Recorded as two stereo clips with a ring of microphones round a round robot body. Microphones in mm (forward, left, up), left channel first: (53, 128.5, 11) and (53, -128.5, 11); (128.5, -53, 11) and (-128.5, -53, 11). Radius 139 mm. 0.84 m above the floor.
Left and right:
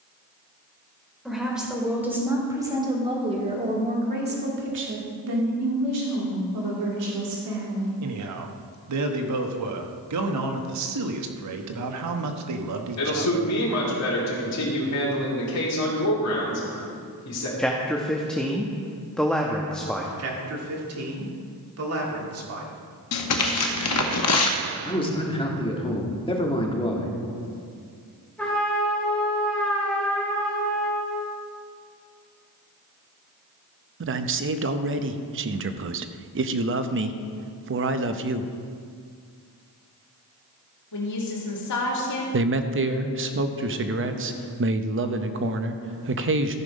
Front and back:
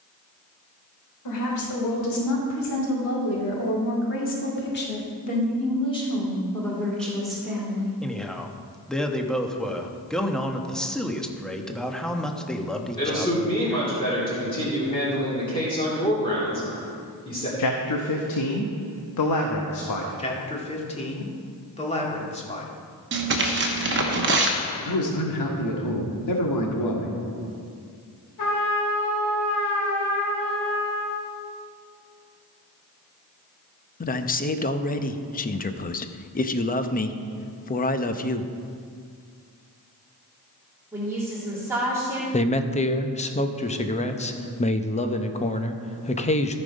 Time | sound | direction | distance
1.2 | a woman speaking | straight ahead | 3 m
8.0 | a man speaking | 85° right | 1.0 m
13.0 | a man speaking | 75° left | 2.5 m
17.6 | a man speaking | 5° left | 0.9 m
20.2 | a man speaking | 65° right | 2.5 m
23.1 | tearing paper | 130° left | 0.8 m
24.9 | a man speaking | 20° left | 1.6 m
28.4 | a trumpet | 5° left | 3 m
34.0 | a man speaking | 55° right | 0.7 m
40.9 | a woman speaking | 100° left | 2.5 m
42.3 | a man speaking | 60° right | 0.8 m